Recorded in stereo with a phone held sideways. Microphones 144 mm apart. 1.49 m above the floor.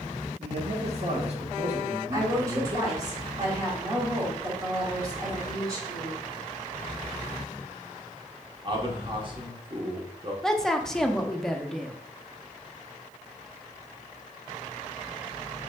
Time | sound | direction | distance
0.4 | a man speaking | 45° right (ahead or behind) | 1.3 m
2.1 | a woman speaking | 25° right (ahead or behind) | 2.5 m
8.6 | a man speaking | 35° right (ahead or behind) | 1.0 m
10.4 | a woman speaking | 5° left (ahead or behind) | 0.6 m